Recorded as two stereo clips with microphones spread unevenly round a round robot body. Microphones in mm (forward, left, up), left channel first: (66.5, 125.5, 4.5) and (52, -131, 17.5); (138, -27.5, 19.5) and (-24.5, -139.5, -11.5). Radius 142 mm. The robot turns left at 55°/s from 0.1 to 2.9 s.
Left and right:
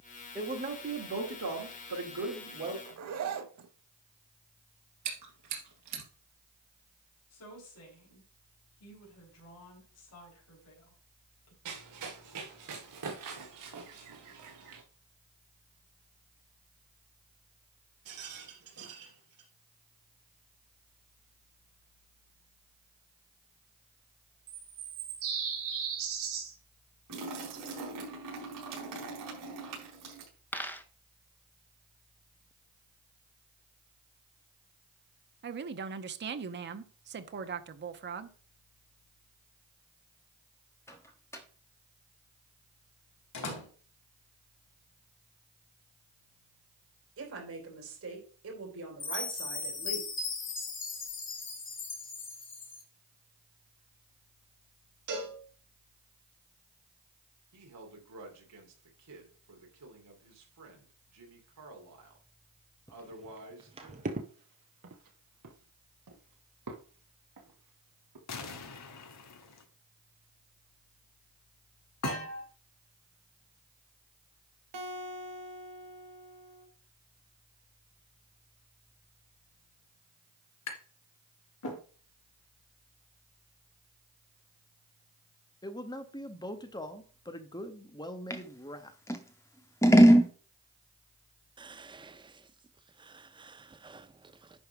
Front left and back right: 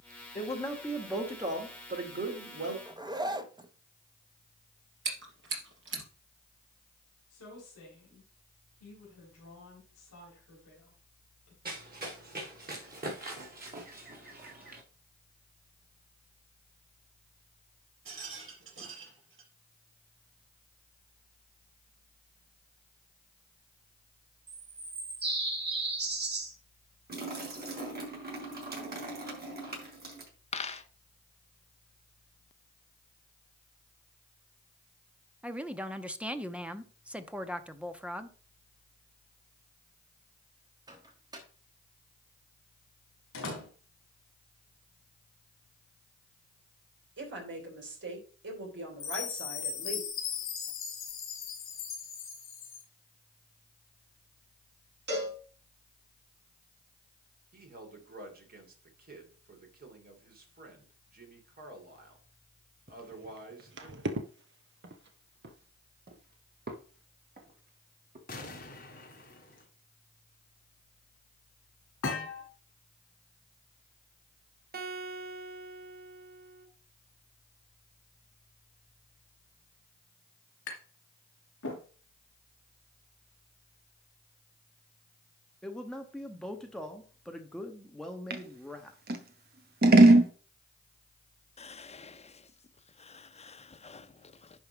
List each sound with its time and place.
0.3 s a man speaking: 15° right, 1.9 m; by 2.8 s 150° right, 1.9 m
2.9 s a zipper: 70° right, 1.1 m; by 3.7 s 75° right, 1.1 m
5.0 s chewing: 125° right, 3 m
7.3 s a woman speaking: 65° left, 3.5 m
11.7 s running footsteps: 105° right, 4 m
18.1 s a rattle: 135° right, 3.5 m
24.5 s a bird: 115° right, 3 m
27.1 s a splash: 110° right, 4.5 m
30.5 s a dropped coin: 5° left, 0.8 m
35.4 s a woman speaking: 75° right, 0.8 m
40.9 s a microwave: 160° left, 1.1 m
43.3 s a door slam: 80° left, 3 m
47.2 s a woman speaking: 135° right, 3.5 m
49.0 s a chime: 55° left, 2 m
55.1 s a cowbell: 120° right, 4.5 m
57.5 s a man speaking: 120° right, 3 m
62.9 s footsteps: 165° left, 0.9 m; by 68.2 s 100° right, 2.5 m
68.3 s an explosion: 95° left, 1.2 m
72.0 s a thud: 65° left, 2.5 m
74.7 s a guitar: 110° right, 1.5 m
80.7 s tapping: 65° left, 2.5 m
85.6 s a man speaking: 135° left, 0.6 m
88.3 s scissors: 165° left, 0.5 m
91.6 s whispering: 25° right, 0.7 m